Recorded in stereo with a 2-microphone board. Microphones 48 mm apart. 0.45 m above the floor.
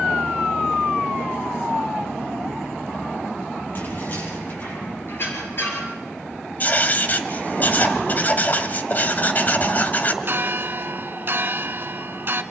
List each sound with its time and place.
3.8 s keys jangling: 50° left (ahead or behind), 8.5 m; by 5.0 s 45° left (ahead or behind), 9.5 m
5.1 s a squeak: 50° left (ahead or behind), 5 m
6.6 s writing: 40° left (ahead or behind), 1.0 m
10.2 s a bell: 45° right (ahead or behind), 0.8 m